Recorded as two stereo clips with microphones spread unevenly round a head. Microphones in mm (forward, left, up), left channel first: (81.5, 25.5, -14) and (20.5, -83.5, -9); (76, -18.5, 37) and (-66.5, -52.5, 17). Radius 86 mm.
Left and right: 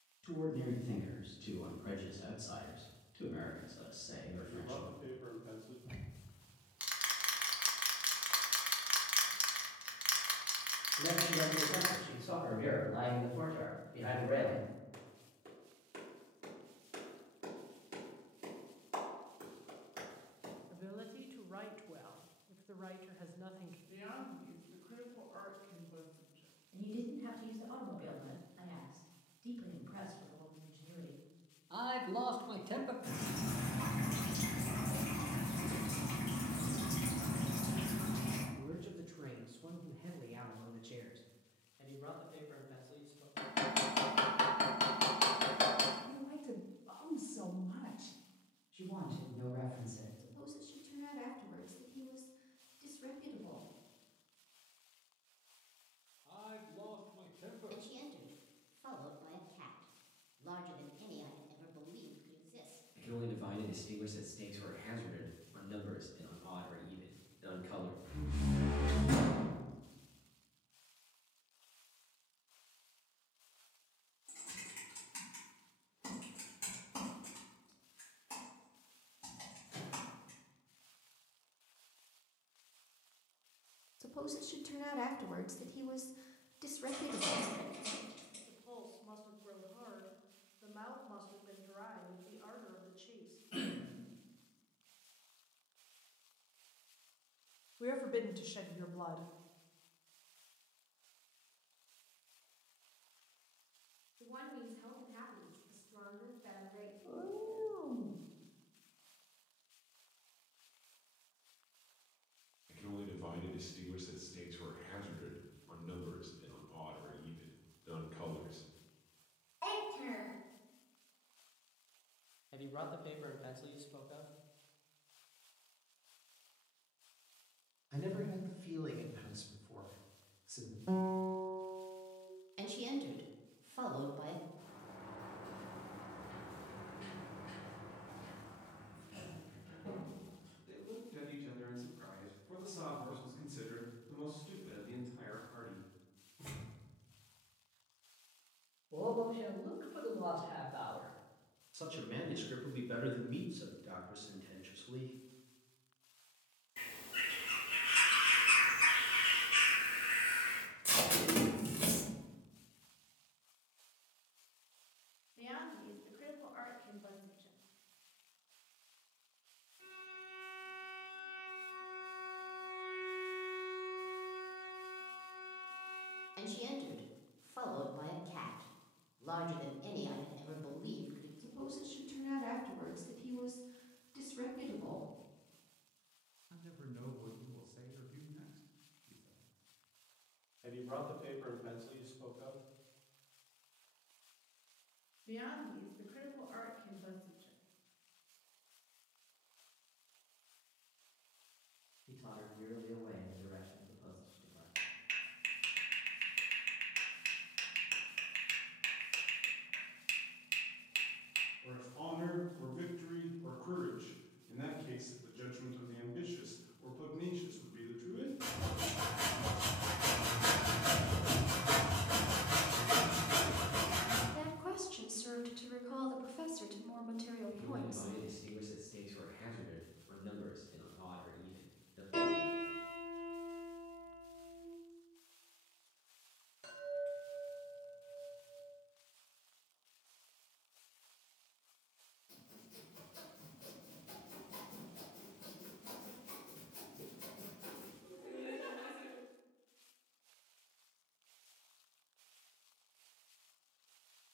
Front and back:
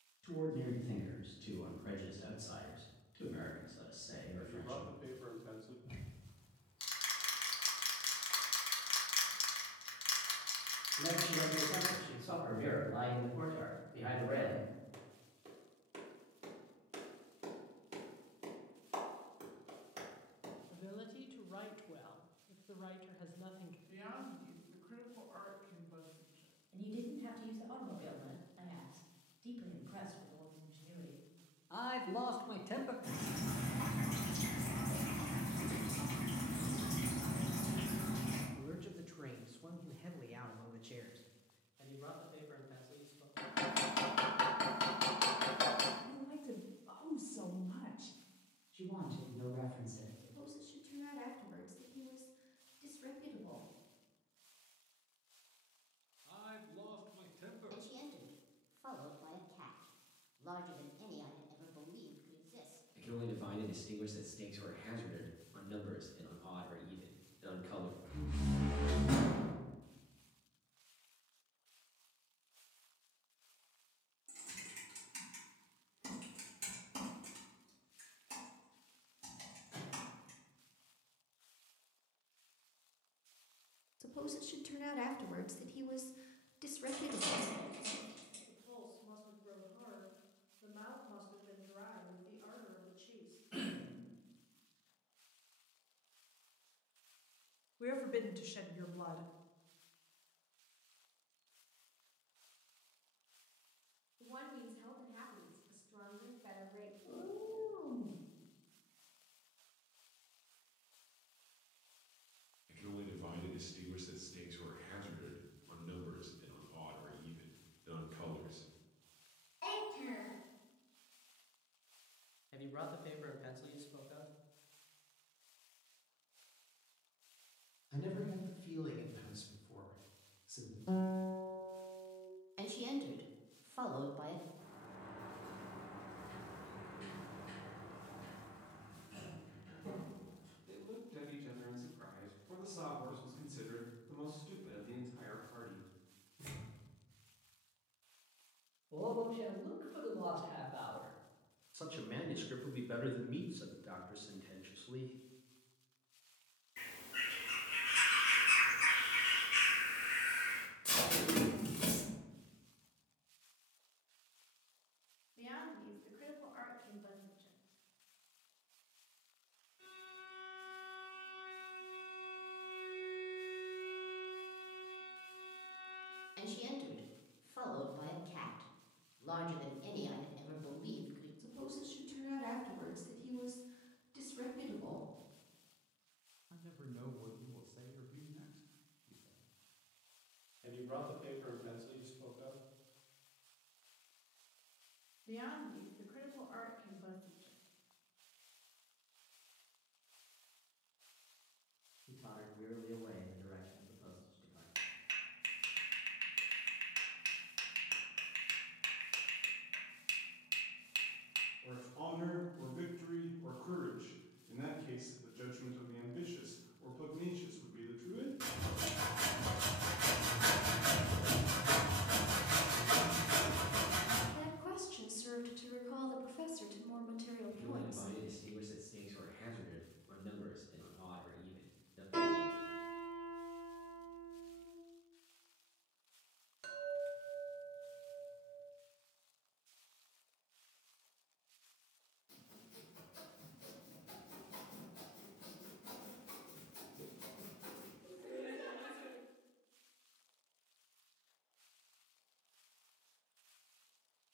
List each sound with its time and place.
0.2 s a man speaking: 50° left, 1.4 m
4.4 s a man speaking: 105° left, 2.0 m
5.8 s ticking: 40° right, 0.7 m
11.0 s a man speaking: 80° left, 2.0 m
14.9 s a clap: 120° right, 1.4 m
20.7 s a woman speaking: 45° right, 0.5 m
23.9 s a woman speaking: 115° left, 1.6 m
26.7 s a woman speaking: 115° right, 1.7 m
31.7 s a man speaking: 65° right, 0.7 m
33.0 s dripping: 90° left, 1.2 m
38.5 s a man speaking: 100° right, 0.5 m
41.8 s a man speaking: 85° left, 1.0 m
43.4 s hammering: 30° left, 0.8 m
46.1 s a woman speaking: 95° left, 1.1 m
48.7 s a woman speaking: 80° left, 2 m
50.2 s a woman speaking: 45° left, 1.3 m
56.2 s a man speaking: 175° left, 0.6 m
57.7 s a woman speaking: 95° right, 0.7 m
63.0 s a man speaking: 105° left, 1.3 m
68.0 s a door slam: 110° left, 2 m
74.3 s typing on a keyboard: 135° left, 1.2 m
79.7 s a microwave: 90° left, 1.1 m
84.0 s a woman speaking: 10° left, 0.5 m
86.9 s a rattle: 145° left, 1.6 m
88.5 s a woman speaking: 25° right, 1.1 m
93.5 s throat clearing: 100° left, 1.2 m
97.8 s a woman speaking: 10° left, 0.5 m
104.2 s a woman speaking: 110° right, 1.1 m
107.0 s a cat meowing: 25° right, 0.6 m
112.7 s a man speaking: 145° left, 0.8 m
119.6 s a child speaking: 15° right, 1.2 m
122.5 s a man speaking: 10° left, 0.6 m
127.9 s a man speaking: 45° right, 1.3 m
130.9 s a guitar: 50° right, 0.5 m
132.6 s a woman speaking: 90° right, 0.8 m
134.6 s a sliding door: 135° left, 2.0 m
140.7 s a man speaking: 120° left, 1.9 m
146.4 s tearing paper: 155° left, 0.9 m
148.9 s a man speaking: 125° right, 1.4 m
151.7 s a man speaking: 90° right, 1.0 m
156.8 s a bird: 15° left, 0.9 m
160.8 s tape being pulled: 60° right, 1.0 m
165.4 s a woman speaking: 50° left, 1.0 m
169.8 s a violin: 170° right, 1.4 m
176.4 s a woman speaking: 5° right, 1.1 m
181.4 s a woman speaking: 140° left, 1.9 m
186.5 s a man speaking: 110° right, 0.6 m
190.6 s a man speaking: 155° left, 1.4 m
195.3 s a woman speaking: 85° left, 1.1 m
202.1 s a man speaking: 80° left, 0.8 m
204.8 s a clap: 100° right, 0.5 m
211.6 s a man speaking: 130° left, 1.5 m
218.4 s sawing: 165° left, 0.7 m
224.3 s a woman speaking: 20° right, 1.0 m
227.5 s a man speaking: 75° left, 0.6 m
232.1 s a piano: 115° left, 2.0 m
236.6 s a chime: 170° right, 0.6 m
242.3 s sawing: 50° left, 1.2 m
248.0 s laughter: 120° left, 2 m